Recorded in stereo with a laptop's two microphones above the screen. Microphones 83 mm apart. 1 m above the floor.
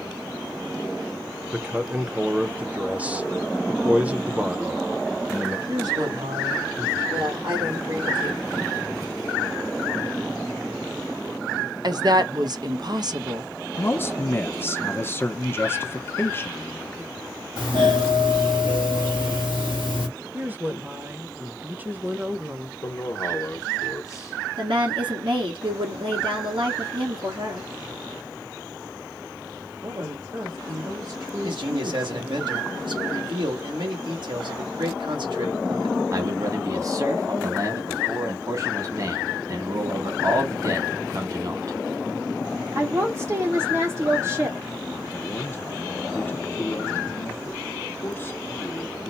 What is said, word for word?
the cut and color of the dress, the poise of the body, and the... Who's what, Molly? Yeah, I don't agree with you. As that was impossible. Most myths have a certain justification. Here's what, Molly. The beaches went over from Norhala, of course. The man isn't made who wouldn't lay down the life of him for her. His genius as an inventor is revealed in many details of a great concentrated woman. I would rather be a serf on the land that the poor and portionless man than rule over all the dead who come to naught. I won't stay in this nasty old ship.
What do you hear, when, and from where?
1.5 s a man speaking: 15° right (ahead or behind), 0.6 m
5.7 s a woman speaking: 60° right (ahead or behind), 2.5 m
7.1 s a woman speaking: 75° right (ahead or behind), 4 m
11.8 s a woman speaking: 55° right (ahead or behind), 0.6 m
13.8 s a man speaking: 25° left (ahead or behind), 0.7 m
17.6 s a doorbell: 75° right (ahead or behind), 2.5 m
20.3 s a woman speaking: 20° right (ahead or behind), 0.7 m
22.8 s a man speaking: 40° left (ahead or behind), 0.9 m
24.6 s a woman speaking: 75° right (ahead or behind), 2.5 m
29.8 s a woman speaking: 55° right (ahead or behind), 1.9 m
31.4 s a man speaking: 70° right (ahead or behind), 1.8 m
36.1 s a man speaking: 45° right (ahead or behind), 1.9 m
42.8 s a woman speaking: 35° right (ahead or behind), 0.6 m
45.1 s a man speaking: 25° left (ahead or behind), 0.8 m